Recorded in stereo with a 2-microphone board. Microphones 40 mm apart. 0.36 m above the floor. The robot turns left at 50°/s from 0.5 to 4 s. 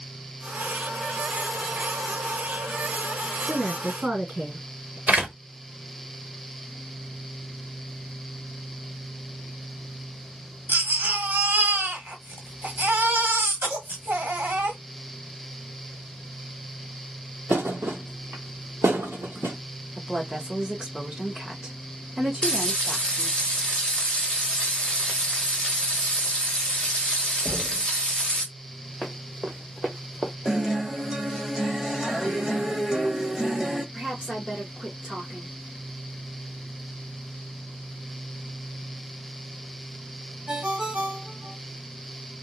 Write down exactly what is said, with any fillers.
Soon after father came. A blood vessel is exposed and cut, and the two ends fastened. I'd better quit talking.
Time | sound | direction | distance
3.5 | a woman speaking | 5° right (ahead or behind) | 1.7 m
5.1 | a door slam | 35° right (ahead or behind) | 1.1 m
10.7 | a baby crying | 55° right (ahead or behind) | 1.1 m
17.5 | a thud | 60° right (ahead or behind) | 0.7 m
20.0 | a woman speaking | 20° right (ahead or behind) | 1.0 m
22.4 | frying | 25° left (ahead or behind) | 1.2 m
27.4 | knocking | 20° right (ahead or behind) | 0.5 m
29.0 | running footsteps | 20° right (ahead or behind) | 1.5 m
30.4 | a guitar | 15° right (ahead or behind) | 0.8 m
33.9 | a woman speaking | 20° right (ahead or behind) | 1.1 m
40.5 | a ringtone | 25° right (ahead or behind) | 1.0 m